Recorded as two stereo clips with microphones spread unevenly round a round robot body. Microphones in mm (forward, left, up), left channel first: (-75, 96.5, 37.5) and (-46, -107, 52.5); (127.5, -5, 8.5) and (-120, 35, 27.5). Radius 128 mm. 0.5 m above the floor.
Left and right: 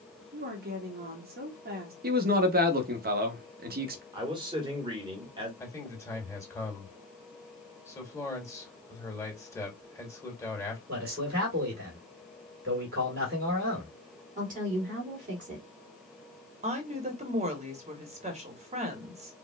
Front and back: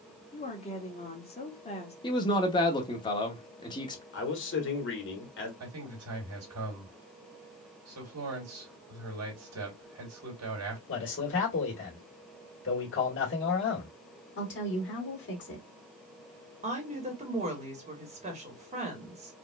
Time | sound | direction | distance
0.3 | a woman speaking | 60° right | 1.2 m
2.0 | a man speaking | 70° right | 0.8 m
4.1 | a man speaking | 15° right | 1.4 m
5.6 | a man speaking | 170° left | 2 m
10.9 | a man speaking | 40° right | 2 m
14.3 | a woman speaking | 35° right | 1.9 m
16.6 | a woman speaking | 130° right | 1.2 m